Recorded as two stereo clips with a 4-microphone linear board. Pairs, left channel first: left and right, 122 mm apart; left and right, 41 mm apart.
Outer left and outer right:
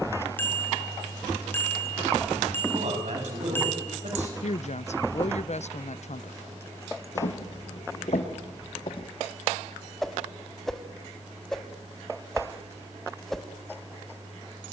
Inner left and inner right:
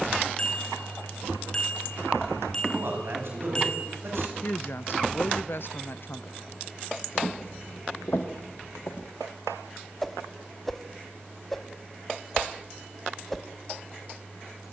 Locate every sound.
0.4 s a bicycle bell: 15° left (ahead or behind), 5.5 m
2.7 s a man speaking: 60° right (ahead or behind), 8.5 m
4.4 s a woman speaking: 60° left (ahead or behind), 0.6 m
7.2 s footsteps: 70° left (ahead or behind), 3 m; by 9.1 s 45° left (ahead or behind), 3 m
10.0 s a whoosh: centre (ahead or behind), 1.1 m